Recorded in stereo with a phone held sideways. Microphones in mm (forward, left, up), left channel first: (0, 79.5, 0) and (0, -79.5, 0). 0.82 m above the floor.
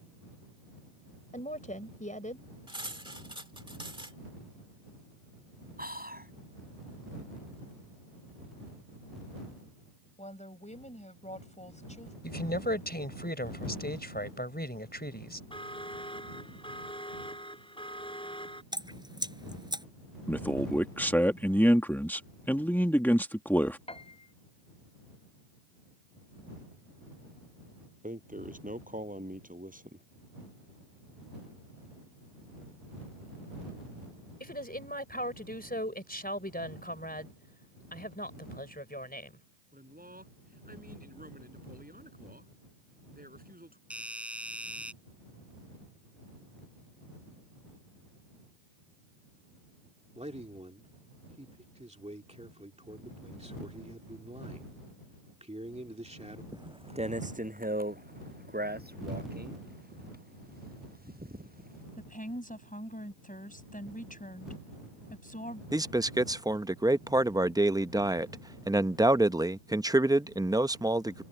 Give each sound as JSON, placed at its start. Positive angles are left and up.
{"t": 1.3, "sound": "a woman speaking", "side_deg": 55}
{"t": 2.7, "sound": "cutlery clinking", "side_deg": -30}
{"t": 5.8, "sound": "whispering", "side_deg": -70}
{"t": 10.2, "sound": "a woman speaking", "side_deg": 45}
{"t": 12.2, "sound": "a man speaking", "side_deg": 85}
{"t": 15.5, "sound": "a buzzer", "side_deg": 30}
{"t": 18.7, "sound": "dripping", "side_deg": -25}
{"t": 20.3, "sound": "a man speaking", "side_deg": 10}
{"t": 23.9, "sound": "a piano", "side_deg": 35}
{"t": 28.0, "sound": "a man speaking", "side_deg": -60}
{"t": 34.4, "sound": "a woman speaking", "side_deg": 70}
{"t": 39.7, "sound": "a man speaking", "side_deg": -65}
{"t": 43.9, "sound": "a doorbell", "side_deg": -10}
{"t": 50.1, "sound": "a man speaking", "side_deg": -40}
{"t": 56.5, "sound": "footsteps", "side_deg": -25}
{"t": 62.0, "sound": "a woman speaking", "side_deg": 55}
{"t": 65.7, "sound": "a man speaking", "side_deg": -25}